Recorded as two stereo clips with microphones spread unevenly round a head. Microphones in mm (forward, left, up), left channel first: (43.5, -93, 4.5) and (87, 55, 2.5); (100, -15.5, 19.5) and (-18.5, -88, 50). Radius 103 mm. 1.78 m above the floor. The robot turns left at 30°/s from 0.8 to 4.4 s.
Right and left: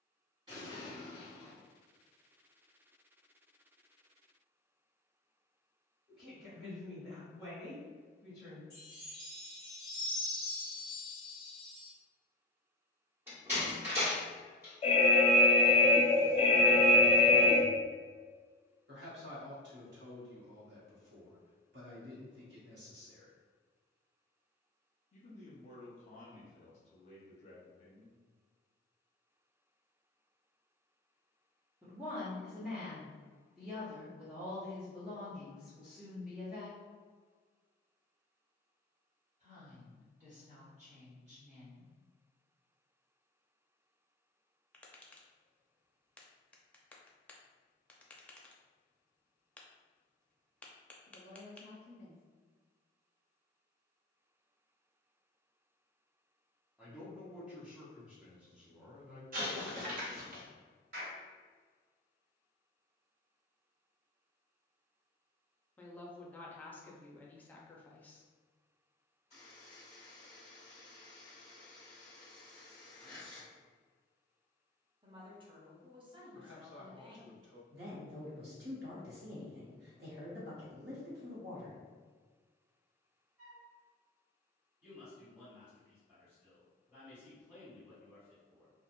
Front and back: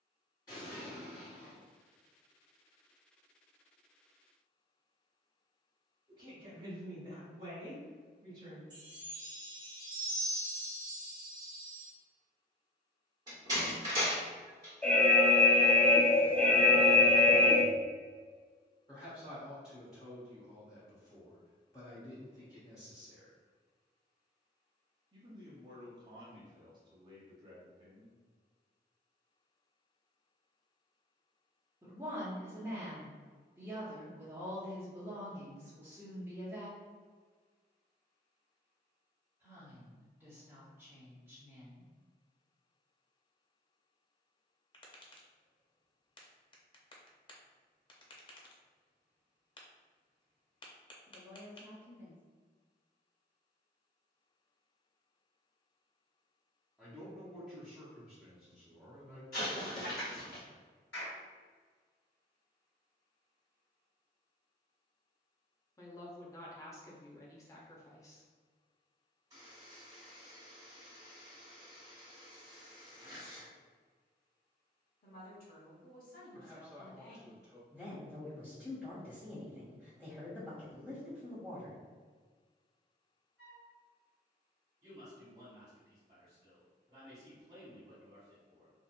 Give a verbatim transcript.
You can't get rid of me that way. Return. Perhaps I ought to have told you all that before, but I didn't think it necessary. Even the immortal Condy fails to lay the dread opinion. But one is a man. The other, with all his belongings, will soon be a vet. Time does not change men. The lawyer is not convinced. I don't know what your circumstances are, and I... My love would not ask of you any sacrifice. The mother turtle, who was sunning Perhaps herself I on the ought bank. To have told. Then, though it was too dark to see anything, they heard the bucket lifted from the water. You must do one masterpiece better still, that I may see plainly what you are fit for.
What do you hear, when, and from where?
0.5 s an explosion: 105° left, 1.5 m; by 1.5 s 85° left, 1.5 m
6.1 s a woman speaking: 160° left, 1.4 m
8.7 s a chime: 165° right, 1.1 m
13.3 s a door slam: 150° left, 1.3 m
14.8 s an alarm: 50° right, 0.6 m
18.9 s a man speaking: 110° left, 0.8 m
25.1 s a man speaking: 125° right, 0.8 m
31.8 s a woman speaking: 160° left, 0.6 m
39.4 s a woman speaking: 130° left, 0.9 m
44.7 s tapping: 25° right, 0.5 m
51.1 s a woman speaking: 100° right, 0.6 m
56.8 s a man speaking: 150° left, 0.6 m
59.3 s an explosion: 75° left, 0.7 m
60.9 s a clap: 65° left, 1.7 m
65.8 s a woman speaking: 40° right, 0.5 m
69.3 s a buzzer: 160° right, 1.7 m
75.0 s a woman speaking: 20° left, 0.9 m
76.3 s a man speaking: 110° left, 0.6 m
77.7 s a man speaking: 120° left, 0.7 m
83.4 s a flute: 155° left, 0.9 m
84.8 s a man speaking: 150° left, 1.5 m